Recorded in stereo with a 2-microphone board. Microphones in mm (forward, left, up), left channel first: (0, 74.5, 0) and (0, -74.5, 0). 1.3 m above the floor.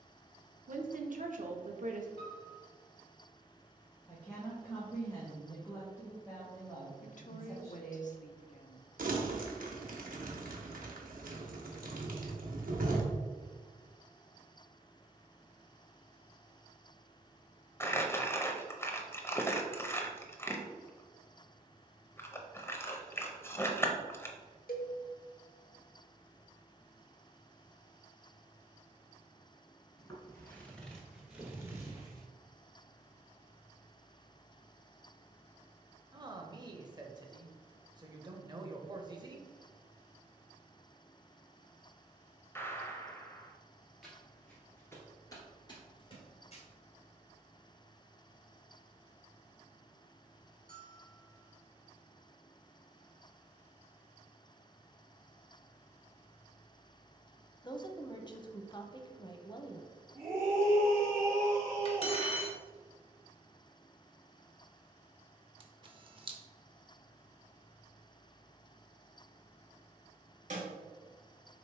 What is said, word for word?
Winston Churchill, the British. I cannot comprehend the neglect of the family life. Victoria Woody sleep Those are the merchants who thought they could write well enough.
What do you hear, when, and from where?
0.7 s a woman speaking: 60° right (ahead or behind), 0.7 m
2.2 s a piano: 45° left (ahead or behind), 1.7 m
4.1 s a woman speaking: 15° left (ahead or behind), 0.9 m
7.0 s a woman speaking: 60° left (ahead or behind), 0.5 m
9.0 s crumpling: 70° right (ahead or behind), 1.0 m
17.8 s crumpling: 15° left (ahead or behind), 0.6 m
24.7 s a cowbell: 75° left (ahead or behind), 0.6 m
30.0 s footsteps: 25° left (ahead or behind), 1.4 m; by 32.2 s 30° right (ahead or behind), 1.4 m
36.1 s a man speaking: 30° right (ahead or behind), 0.7 m
42.5 s a gunshot: 15° left (ahead or behind), 0.6 m
44.0 s footsteps: centre (ahead or behind), 1.4 m; by 46.6 s 45° left (ahead or behind), 1.7 m
50.7 s a bell: 65° right (ahead or behind), 1.4 m
57.6 s a woman speaking: 30° left (ahead or behind), 0.5 m
60.1 s a scream: 20° right (ahead or behind), 1.5 m
61.9 s cutlery clinking: 40° left (ahead or behind), 0.7 m
65.6 s a camera shutter: 35° right (ahead or behind), 0.6 m
70.5 s a snare drum: 55° right (ahead or behind), 1.3 m